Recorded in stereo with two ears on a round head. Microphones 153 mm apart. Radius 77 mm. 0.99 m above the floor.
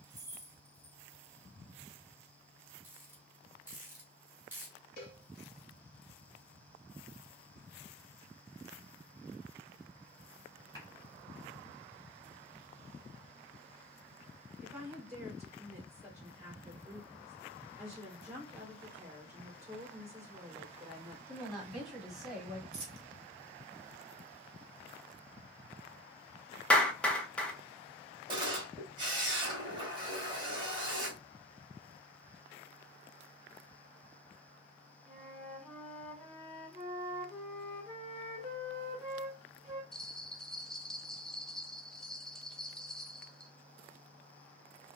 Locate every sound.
0.1 s keys jangling: 25° right (ahead or behind), 2.0 m
2.8 s a rattle: 15° right (ahead or behind), 1.8 m
5.0 s a cowbell: 50° left (ahead or behind), 1.0 m
10.8 s a clap: 20° right (ahead or behind), 2.5 m
14.6 s a woman speaking: 20° right (ahead or behind), 2.5 m
21.3 s a woman speaking: centre (ahead or behind), 2 m
22.7 s a dropped coin: 40° right (ahead or behind), 1.4 m
26.7 s a clap: 5° left (ahead or behind), 0.6 m
28.3 s a camera shutter: 30° right (ahead or behind), 2 m
35.1 s a flute: centre (ahead or behind), 1.2 m
39.9 s a bell: 5° left (ahead or behind), 0.6 m